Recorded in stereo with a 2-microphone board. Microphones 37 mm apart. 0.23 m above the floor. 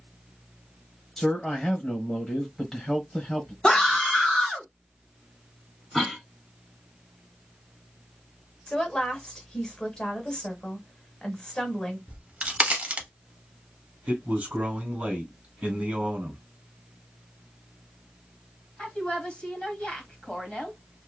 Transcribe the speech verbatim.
Sir, I have no motive but to help the helpless. So at last he slipped out of the circle and stumbling. It was growing late in the autumn. Have you ever seen a yak, Coronel?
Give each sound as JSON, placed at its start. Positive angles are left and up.
{"t": 1.2, "sound": "a man speaking", "side_deg": 10, "distance_m": 1.0}
{"t": 3.6, "sound": "a scream", "side_deg": 20, "distance_m": 1.9}
{"t": 5.9, "sound": "a cough", "side_deg": 5, "distance_m": 1.9}
{"t": 8.7, "sound": "a woman speaking", "side_deg": 20, "distance_m": 1.1}
{"t": 12.1, "sound": "a crack", "side_deg": -40, "distance_m": 0.8}
{"t": 14.1, "sound": "a man speaking", "side_deg": -35, "distance_m": 1.3}
{"t": 18.8, "sound": "a woman speaking", "side_deg": 30, "distance_m": 1.6}